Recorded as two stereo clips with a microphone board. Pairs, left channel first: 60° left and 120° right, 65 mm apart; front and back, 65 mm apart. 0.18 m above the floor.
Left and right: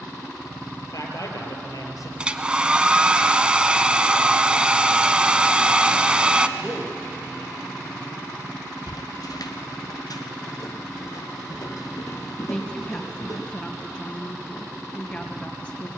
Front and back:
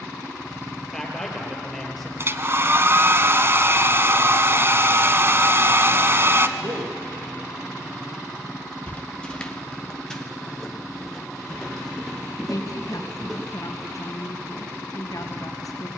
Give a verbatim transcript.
Back I got it from Anderson. Thank you, Captain. Put off the time and gather back to sleep.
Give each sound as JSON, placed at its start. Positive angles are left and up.
{"t": 0.8, "sound": "a man speaking", "azimuth_deg": 85, "distance_m": 4.5}
{"t": 2.2, "sound": "a hair dryer", "azimuth_deg": 175, "distance_m": 0.9}
{"t": 6.6, "sound": "a man speaking", "azimuth_deg": 175, "distance_m": 4.5}
{"t": 8.9, "sound": "footsteps", "azimuth_deg": 70, "distance_m": 1.6}
{"t": 12.5, "sound": "a woman speaking", "azimuth_deg": -10, "distance_m": 3.5}